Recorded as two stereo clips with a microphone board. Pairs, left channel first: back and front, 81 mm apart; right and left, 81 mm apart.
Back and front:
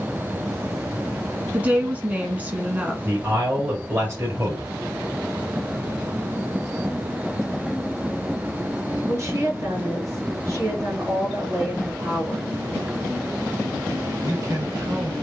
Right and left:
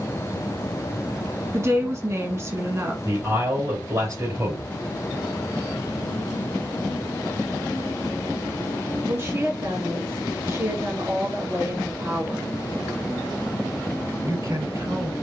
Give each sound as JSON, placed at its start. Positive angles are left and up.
{"t": 1.5, "sound": "a woman speaking", "azimuth_deg": 60, "distance_m": 1.4}
{"t": 3.0, "sound": "a man speaking", "azimuth_deg": 55, "distance_m": 3.0}
{"t": 9.1, "sound": "a woman speaking", "azimuth_deg": 45, "distance_m": 3.0}
{"t": 14.2, "sound": "a man speaking", "azimuth_deg": 55, "distance_m": 3.0}